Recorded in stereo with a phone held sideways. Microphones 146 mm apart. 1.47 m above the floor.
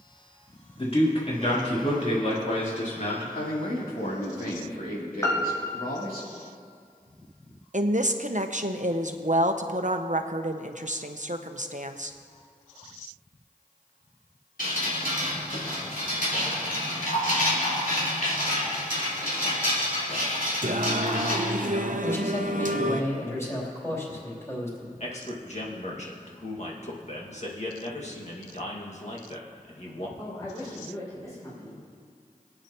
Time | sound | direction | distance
0.8 | a man speaking | 40° left (ahead or behind) | 3.5 m
3.4 | a man speaking | 80° left | 3 m
5.2 | a piano | 20° left (ahead or behind) | 1.4 m
7.7 | a woman speaking | 60° right (ahead or behind) | 0.8 m
14.6 | dripping | 80° left | 4 m
20.6 | singing | 65° right (ahead or behind) | 0.8 m
22.0 | a man speaking | 20° left (ahead or behind) | 3 m
25.0 | a man speaking | 55° left (ahead or behind) | 1.9 m
30.2 | a man speaking | 25° left (ahead or behind) | 6 m